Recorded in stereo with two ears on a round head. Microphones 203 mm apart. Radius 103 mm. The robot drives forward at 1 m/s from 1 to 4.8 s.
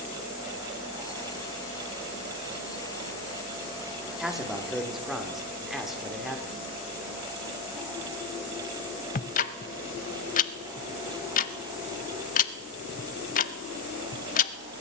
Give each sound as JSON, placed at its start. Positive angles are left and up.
{"t": 4.2, "sound": "a man speaking", "side_deg": 0, "distance_m": 1.8}
{"t": 9.2, "sound": "ticking", "side_deg": 35, "distance_m": 0.6}